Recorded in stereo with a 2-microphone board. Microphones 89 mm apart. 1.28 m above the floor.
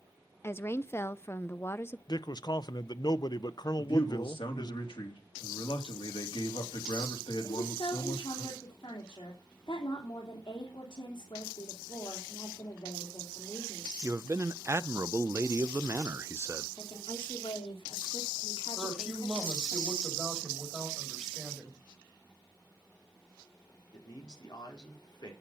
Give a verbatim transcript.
As rain fell from the waters of... Dick was confident that nobody but Colonel Woodville... sounded a retreat, and reluctantly they gave up the ground which they had won with so much trouble. Furniture, but not more than eight or ten square feet of floor can have been available for meetings. You have been an admirable lady of the manor, he said. Like an icy wave, a swift and tragic... For a few moments he looked about him without understanding. It needs the eyes of faith.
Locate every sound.
0.4 s a woman speaking: 30° left (ahead or behind), 0.6 m
2.1 s a man speaking: 50° left (ahead or behind), 0.6 m
3.8 s a man speaking: 75° left (ahead or behind), 3 m
7.4 s a woman speaking: 65° left (ahead or behind), 3 m
14.0 s a man speaking: 30° right (ahead or behind), 0.5 m
16.8 s a woman speaking: 80° left, 3.5 m
18.8 s a woman speaking: centre (ahead or behind), 5 m
23.9 s a man speaking: 55° left (ahead or behind), 4 m